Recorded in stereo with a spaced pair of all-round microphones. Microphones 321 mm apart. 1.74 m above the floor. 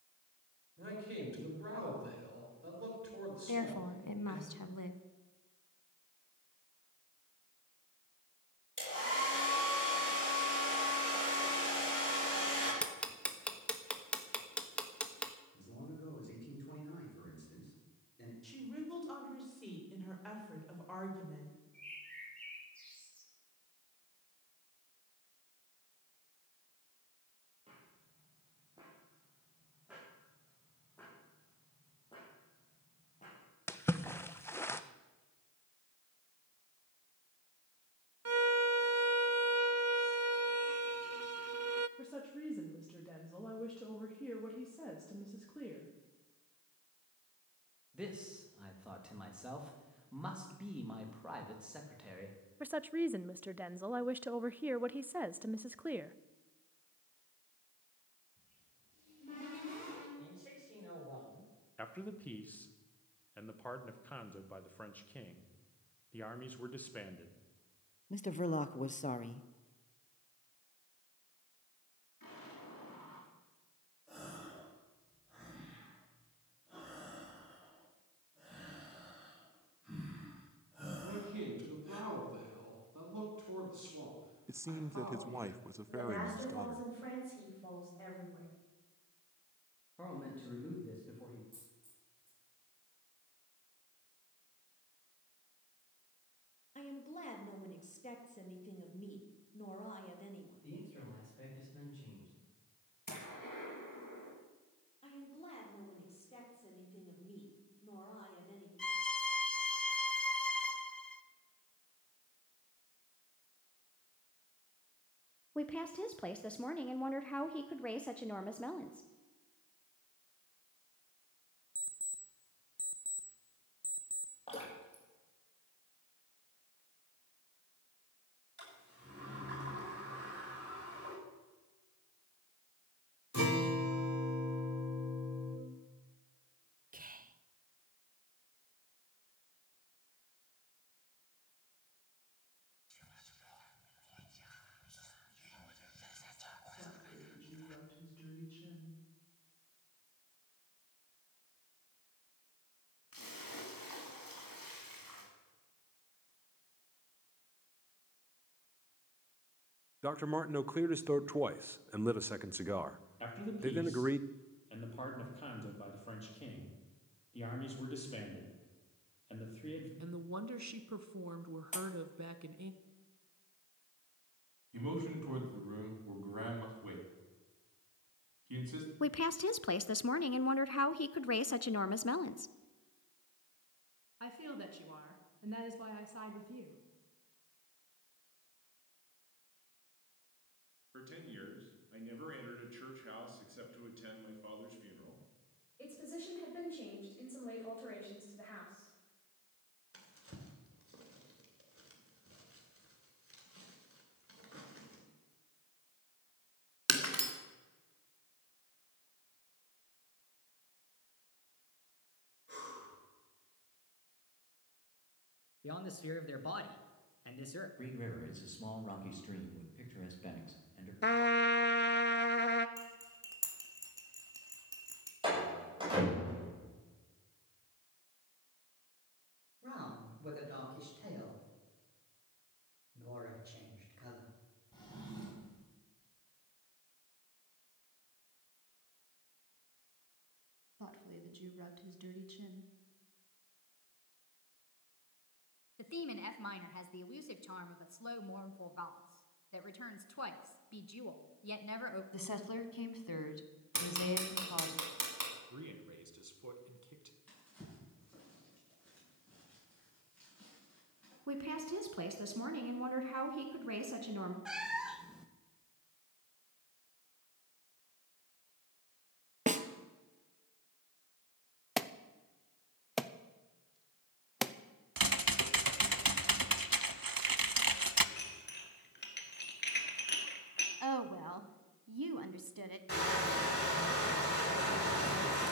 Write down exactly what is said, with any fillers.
Therefore, it must have lived. For such reason, Mister Denzil, I wish to overhear what he says to Missus Clear. This, I thought to myself, must be my private secretary. For such reason, Mister Denzil, I wish to overhear what he says to Missus Clear. In sixteen oh one, after the peace and the pardon of Kanza by the French king, the armies were disbanded. Mister Verloc was sorry. Toward the swamp. It seemed that his wife was a ferryman's daughter. The master falls in France, he falls everywhere. Carl meant to remove this before he... I am glad no one expects anything of me, nor I of anyone. The external aspect is unchanged. I am glad no one expects anything of me, nor I of anyone. We passed his place this morning and wondered how he could raise such enormous melons. His dirty chin. Doctor Martineau cleared his throat twice and lit a second cigar. After the peace they then agreed and the pardon of Kanza by the French king, the armies were disbanded, and the three had... and the wonders she performed were heard of back in England. He motioned towards the room where Garand must wait. He insisted... We passed his place this morning and wondered how he could raise such enormous melons. I feel that you are, and that is why I side with you. For ten years, I never entered a church house except to attend my father's funeral. Its position had been changed in some late alterations to the house. Beyond the sphere of their body, and this earth. Reed River is a small rocky stream with picturesque banks and a... Brown with a darkish tail. Nora changed color. Thoughtfully, the Jew rubbed his dirty chin. The theme in F minor has the elusive charm of a slow, mournful valse that returns twice, bejeweled, yet never opened. The settler came third. Mosaic paused. Brian raised his foot and kicked. We passed his place this morning and wondered how he could raise such enormous... Oh well, you understood it.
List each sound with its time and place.
0.8 s a man speaking: 30° right (ahead or behind), 5.5 m
3.5 s a woman speaking: 65° left (ahead or behind), 1.3 m
8.8 s a hair dryer: 35° left (ahead or behind), 7 m
12.8 s ticking: 5° left (ahead or behind), 1.4 m
15.5 s a man speaking: 30° left (ahead or behind), 6.5 m
18.4 s a woman speaking: centre (ahead or behind), 5.5 m
21.7 s a bird: 5° left (ahead or behind), 6 m
27.7 s footsteps: 20° right (ahead or behind), 6 m; by 33.5 s 25° left (ahead or behind), 6 m
33.7 s a splash: 5° left (ahead or behind), 0.8 m
38.2 s a violin: 50° right (ahead or behind), 0.6 m
42.0 s a woman speaking: centre (ahead or behind), 2.5 m
47.9 s a man speaking: 5° right (ahead or behind), 3 m
52.6 s a woman speaking: 5° right (ahead or behind), 0.5 m
58.4 s a cupboard door: 20° left (ahead or behind), 6.5 m
60.2 s a man speaking: centre (ahead or behind), 9.5 m
61.8 s a man speaking: 5° left (ahead or behind), 1.6 m
68.1 s a man speaking: 20° left (ahead or behind), 0.8 m
72.2 s an explosion: 80° left, 5 m
74.1 s a gasp: centre (ahead or behind), 9 m
81.0 s a man speaking: 60° right (ahead or behind), 3.5 m
84.5 s a man speaking: 10° right (ahead or behind), 0.5 m
85.9 s a woman speaking: 10° left (ahead or behind), 9 m
90.0 s a man speaking: 5° left (ahead or behind), 3.5 m
91.5 s a dropped coin: 15° left (ahead or behind), 9.5 m
96.8 s a woman speaking: 20° left (ahead or behind), 3 m
100.6 s a man speaking: 20° left (ahead or behind), 8.5 m
103.1 s a gunshot: 70° left (ahead or behind), 5 m
105.0 s a woman speaking: 15° left (ahead or behind), 5.5 m
108.8 s a violin: 85° left, 1.1 m
115.5 s a woman speaking: 5° left (ahead or behind), 0.8 m
121.8 s an alarm clock: 5° right (ahead or behind), 1.0 m
124.5 s dripping: 20° left (ahead or behind), 4 m
128.6 s a sliding door: 30° right (ahead or behind), 10 m
133.3 s a guitar: 55° left (ahead or behind), 5.5 m
136.9 s whispering: 25° right (ahead or behind), 0.6 m
142.9 s whispering: centre (ahead or behind), 1.8 m
146.8 s a woman speaking: 5° left (ahead or behind), 8.5 m
153.1 s a splash: 75° left (ahead or behind), 3 m
160.0 s a man speaking: 5° right (ahead or behind), 0.6 m
163.2 s a man speaking: 20° left (ahead or behind), 4 m
170.0 s a woman speaking: 50° right (ahead or behind), 1.2 m
171.7 s a pop: 20° left (ahead or behind), 1.2 m
174.7 s a man speaking: 80° right, 3.5 m
179.0 s a woman speaking: 45° left (ahead or behind), 0.6 m
184.2 s a woman speaking: 45° right (ahead or behind), 2 m
190.9 s a man speaking: 35° right (ahead or behind), 3 m
195.8 s a woman speaking: 5° left (ahead or behind), 9 m
199.9 s a drawer: 40° right (ahead or behind), 3 m
206.9 s breaking glass: 45° right (ahead or behind), 2 m
212.5 s breathing: 30° right (ahead or behind), 3 m
215.6 s a man speaking: 45° left (ahead or behind), 1.3 m
217.8 s a man speaking: 20° left (ahead or behind), 3 m
221.0 s a trumpet: 30° left (ahead or behind), 0.7 m
222.8 s cutlery clinking: 10° right (ahead or behind), 1.8 m
225.2 s a door slam: 15° right (ahead or behind), 7 m
229.6 s a man speaking: 30° right (ahead or behind), 7 m
234.7 s a drawer: 10° left (ahead or behind), 4.5 m
240.8 s a woman speaking: 75° right (ahead or behind), 2.0 m
245.8 s a woman speaking: 50° left (ahead or behind), 1.3 m
252.1 s a woman speaking: 70° left (ahead or behind), 1.4 m
253.8 s ticking: 65° right (ahead or behind), 3 m
255.5 s a man speaking: 60° right (ahead or behind), 1.9 m
257.3 s a drawer: 5° left (ahead or behind), 9 m
261.3 s a woman speaking: 50° right (ahead or behind), 1.4 m
264.4 s a cat meowing: centre (ahead or behind), 1.0 m
269.5 s a snare drum: 20° right (ahead or behind), 0.9 m
271.8 s an alarm: centre (ahead or behind), 0.7 m
275.0 s typing on a keyboard: 80° right, 0.7 m
278.2 s dishes clattering: 30° left (ahead or behind), 2 m
280.8 s a woman speaking: 85° right, 1.1 m
282.9 s crushing: 30° left (ahead or behind), 7 m